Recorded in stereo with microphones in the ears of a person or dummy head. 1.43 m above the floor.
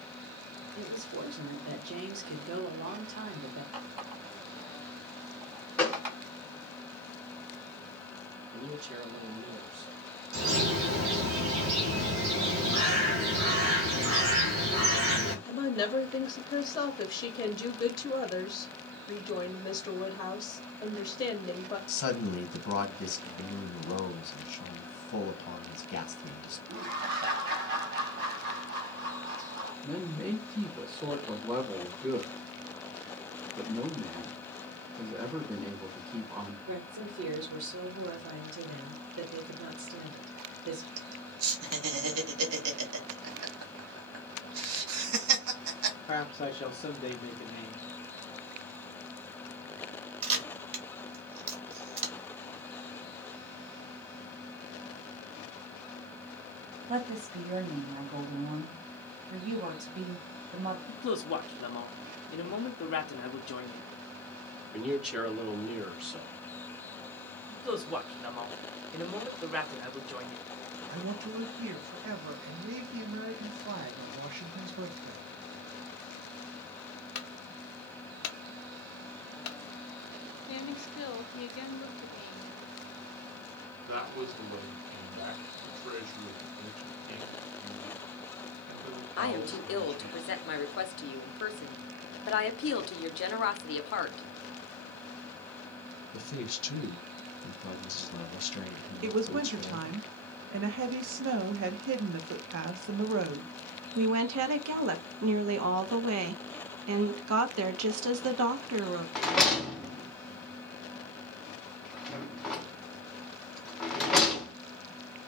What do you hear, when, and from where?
0.8 s a woman speaking: 75° right (ahead or behind), 1.2 m
3.7 s a running tap: 15° right (ahead or behind), 1.1 m
5.8 s a gunshot: 10° left (ahead or behind), 0.8 m
8.5 s a man speaking: 80° right, 1.3 m
10.3 s a bird: 85° right, 1.2 m
15.4 s a woman speaking: 25° left (ahead or behind), 0.7 m
21.9 s a man speaking: 60° left (ahead or behind), 1.0 m
26.7 s laughter: 55° right (ahead or behind), 0.8 m
29.8 s a man speaking: 15° right (ahead or behind), 0.8 m
36.7 s a woman speaking: 75° right (ahead or behind), 1.1 m
41.0 s laughter: 80° right, 0.8 m
46.1 s a man speaking: 30° left (ahead or behind), 0.5 m
50.2 s a camera shutter: 35° right (ahead or behind), 1.1 m
56.9 s a woman speaking: 35° right (ahead or behind), 0.9 m
60.9 s a man speaking: 65° left (ahead or behind), 0.5 m
64.7 s a man speaking: centre (ahead or behind), 0.9 m
67.5 s a man speaking: centre (ahead or behind), 0.8 m
70.9 s a man speaking: 55° right (ahead or behind), 0.6 m
77.2 s a clunk: 60° left (ahead or behind), 0.6 m
80.5 s a woman speaking: 80° left, 0.6 m
83.9 s a man speaking: 75° right (ahead or behind), 1.2 m
89.2 s a woman speaking: 65° left (ahead or behind), 0.7 m
96.1 s a man speaking: 75° left (ahead or behind), 0.9 m
99.0 s a woman speaking: 65° right (ahead or behind), 0.5 m
104.0 s a woman speaking: 90° right, 0.5 m
109.2 s a rattle: 5° left (ahead or behind), 0.5 m